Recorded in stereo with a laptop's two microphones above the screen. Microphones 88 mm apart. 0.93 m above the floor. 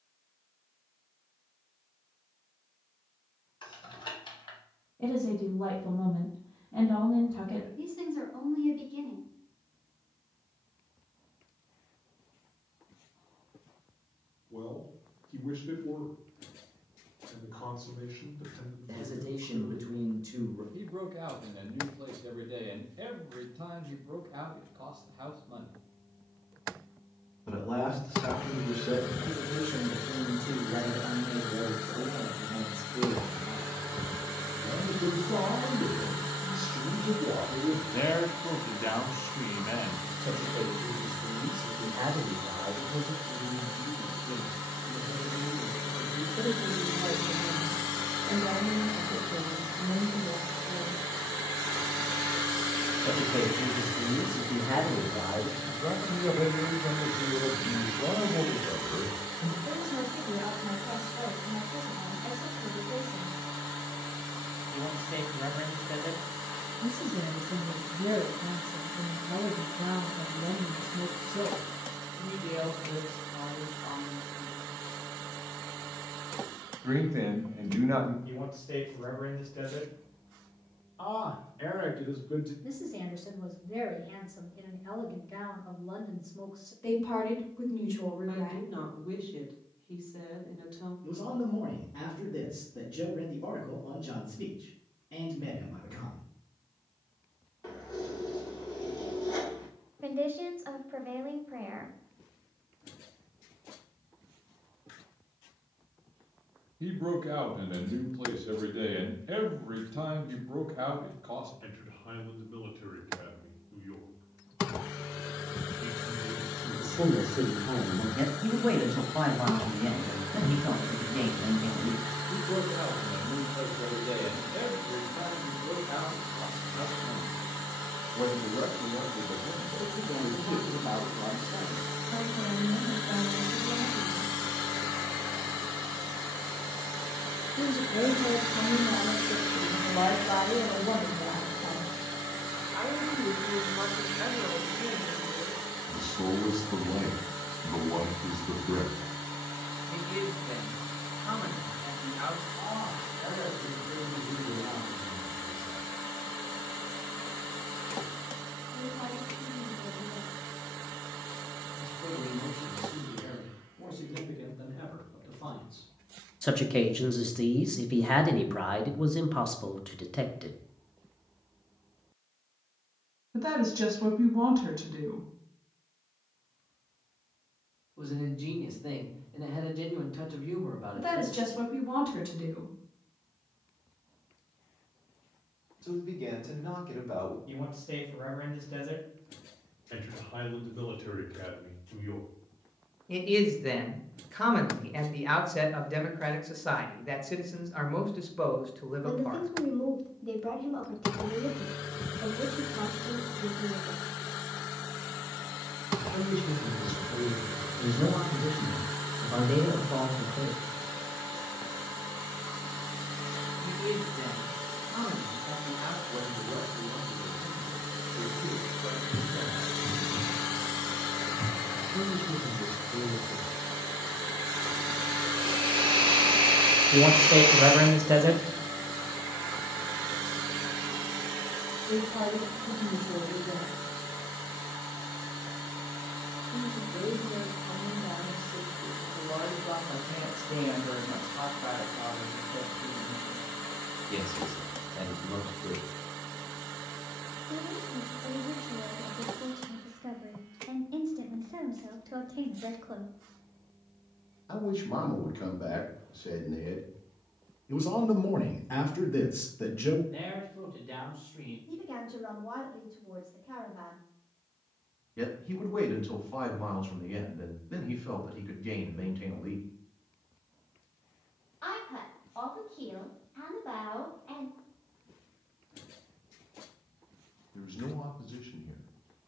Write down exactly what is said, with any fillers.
It is a delightful moment, and all Nantucket These things are only a beginning. Well, he wished it were, and the consummation depended The hesitation between two. He broke out in a new place every day, and every time he broke out, it cost the house money. But at last, the stockings were set. The hesitation between two red unmade roads opened remains clear. And the good song, the streams of water. There floated downstream, and such a place was the streams. If we had to decide, it was a green deed. Yes, it was a green deed. But it was a delightful moment, and all in Nantucket goes, men to walk away. Such a place was the streams. If we had to decide, drafting the Avengers and the zeal of desirable disorder. There was no figure of my past life in my present one except for the Grayson. You want to stay forever in this desert? Missus Anderson was very handsome in an elegant gown of lemon smoked silk. Three gales bliss are common. Drink then, and do not. You want to stay forever in this desert? Ah, Eric, it is good to. Missus Anderson was very handsome in an elegant gown of London smokes. They parted with mutual regret. I do not wish it, he said in a tone. It was on the morning after this that Joe read the article on John's speech and met him by the common. Conditions of prevailing prayer. He broke out in a new place every day, and every time he broke out, it cost. Entered Highland Military Academy, New York. The single city home, yet he would wait until five miles from the end, and then he felt that he could gain anything he. He broke out in a new place every day, and every time he broke out, it cost house money. When directly under the window, it began to talk about Rob Stubbs. Our family has found Missus Anderson. He was a gray-haired, tiny man of sixty, with a large body and a wonderful appetite. I believe he was much as ever as he in his years. The soul is the life, the life is the breath. It is, then, common at the out. Ah, Eric, it is good to hear you laugh again, he said. They parted with mutual regret. His further emotion soon to Eric, more significant than ever, of defiance. Such occasions as these, if he had any pride, it was impossible to detect it. But that is just what we want her to do. It was an ingenious thing, and it had a genuine touch of humor about it. But that is just what we want her to do. So we began to knock it about. You want to stay forever in this desert? Entered Highland Military Academy, New York. It is, then, commonly at the outset of democratic society that citizens are most disposed to live when apart. When the things were removed, they brought him a particular liquid, of which he constantly drinking with them. Courage with him is holy. There is no opposition here. If our data of falls were clear. It is, then, commonly at the outset when directly under the window, a kid struck the sky. Courage with him is holy. You want to stay forever in this desert? They parted with mutual regret. He was a gray-haired, comely man of sixty, with a large body. I can't stand very much talk about it, Father. Just get to the mission. Yes, he said. That is most good. Stephen was overjoyed at this fortunate discovery, and instantly set himself to obtain a red cloak. I wish Mama would come back, said Ned. It was on the morning after this that Joe. There it floated downstream. He began to run wildly towards the caravan. Yet he would wait until five miles from the end, and then he felt that he could gain and maintain a lead. I cut off the keel and the bow, and. There is no opposition here.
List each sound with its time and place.
3.6 s typing on a keyboard: 65° left (ahead or behind), 0.9 m
5.0 s a woman speaking: 25° left (ahead or behind), 1.2 m
7.8 s a woman speaking: 65° left (ahead or behind), 2 m
14.5 s a man speaking: 60° left (ahead or behind), 1.6 m
18.9 s a man speaking: 35° right (ahead or behind), 1.0 m
20.7 s a man speaking: 45° right (ahead or behind), 0.7 m
27.5 s a man speaking: 20° left (ahead or behind), 1.9 m
29.2 s a man speaking: 20° left (ahead or behind), 0.9 m
34.6 s a man speaking: 5° left (ahead or behind), 1.1 m
37.9 s a man speaking: 30° left (ahead or behind), 0.6 m
40.2 s a man speaking: 50° right (ahead or behind), 0.6 m
43.2 s a man speaking: 50° left (ahead or behind), 1.7 m
46.3 s a woman speaking: 60° left (ahead or behind), 1.2 m
53.0 s a man speaking: 25° left (ahead or behind), 2 m
55.7 s a man speaking: 10° left (ahead or behind), 1.0 m
59.6 s a woman speaking: 5° right (ahead or behind), 0.8 m
64.7 s a man speaking: 20° left (ahead or behind), 0.5 m
66.8 s a woman speaking: 55° right (ahead or behind), 0.9 m
72.1 s a woman speaking: 70° left (ahead or behind), 2.5 m
76.8 s a man speaking: 35° right (ahead or behind), 0.6 m
78.2 s a man speaking: 60° left (ahead or behind), 1.7 m
81.0 s a man speaking: 70° left (ahead or behind), 1.4 m
82.6 s a woman speaking: 40° left (ahead or behind), 1.3 m
86.8 s a woman speaking: 35° left (ahead or behind), 2 m
88.3 s a woman speaking: 55° left (ahead or behind), 2 m
91.0 s a man speaking: 55° left (ahead or behind), 1.4 m
97.6 s keys jangling: 45° left (ahead or behind), 1.4 m
100.0 s a woman speaking: 25° right (ahead or behind), 0.7 m
106.8 s a man speaking: 45° right (ahead or behind), 0.6 m
111.6 s a man speaking: 75° left (ahead or behind), 1.5 m
116.8 s a man speaking: 35° left (ahead or behind), 0.8 m
118.2 s a man speaking: 5° right (ahead or behind), 0.9 m
122.3 s a man speaking: 30° left (ahead or behind), 1.0 m
128.1 s a man speaking: 60° left (ahead or behind), 0.7 m
129.8 s a man speaking: 70° left (ahead or behind), 1.1 m
132.1 s a woman speaking: 65° left (ahead or behind), 1.8 m
137.6 s a woman speaking: 60° left (ahead or behind), 0.9 m
142.7 s a woman speaking: 10° right (ahead or behind), 0.5 m
145.9 s a man speaking: 10° left (ahead or behind), 0.9 m
149.9 s a man speaking: 20° left (ahead or behind), 1.5 m
152.6 s a man speaking: 65° left (ahead or behind), 2 m
158.7 s a woman speaking: 75° left (ahead or behind), 2 m
161.8 s a man speaking: 75° left (ahead or behind), 1.5 m
166.4 s a man speaking: 10° left (ahead or behind), 0.5 m
173.3 s a woman speaking: 45° right (ahead or behind), 1.1 m
178.0 s a man speaking: 80° left, 2 m
180.9 s a woman speaking: 85° left, 2.5 m
185.8 s a man speaking: 50° left (ahead or behind), 2 m
187.5 s a man speaking: 75° left (ahead or behind), 1.3 m
189.9 s a man speaking: 55° left (ahead or behind), 1.8 m
193.1 s a man speaking: centre (ahead or behind), 0.6 m
199.0 s a woman speaking: 5° left (ahead or behind), 0.8 m
205.9 s a man speaking: 70° left (ahead or behind), 0.9 m
207.8 s a man speaking: 10° right (ahead or behind), 0.9 m
213.6 s a man speaking: 30° left (ahead or behind), 1.3 m
216.1 s a man speaking: 55° right (ahead or behind), 0.6 m
219.1 s footsteps: 5° right (ahead or behind), 1.2 m; by 221.6 s 65° left (ahead or behind), 3 m
221.7 s a man speaking: 20° left (ahead or behind), 0.6 m
225.3 s a hiss: 75° right (ahead or behind), 0.6 m
226.9 s a man speaking: 30° right (ahead or behind), 0.7 m
231.9 s a woman speaking: 50° left (ahead or behind), 2 m
236.5 s a woman speaking: 60° left (ahead or behind), 1.3 m
239.9 s a woman speaking: 55° left (ahead or behind), 1.3 m
244.1 s a man speaking: 15° left (ahead or behind), 1.3 m
247.5 s a woman speaking: 45° right (ahead or behind), 0.5 m
254.5 s a man speaking: 50° left (ahead or behind), 0.9 m
257.7 s a man speaking: 25° left (ahead or behind), 0.6 m
260.1 s a man speaking: 15° left (ahead or behind), 1.1 m
261.7 s a woman speaking: 60° left (ahead or behind), 1.5 m
265.2 s a man speaking: 25° left (ahead or behind), 1.9 m
271.6 s a woman speaking: 20° left (ahead or behind), 1.4 m
277.5 s a man speaking: 60° left (ahead or behind), 0.7 m